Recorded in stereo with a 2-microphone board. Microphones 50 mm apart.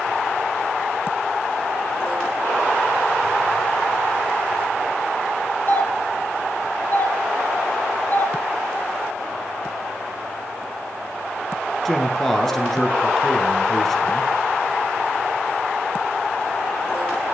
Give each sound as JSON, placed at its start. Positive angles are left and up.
{"t": 5.7, "sound": "a doorbell", "side_deg": 45, "distance_m": 2.5}
{"t": 11.8, "sound": "a man speaking", "side_deg": 5, "distance_m": 1.8}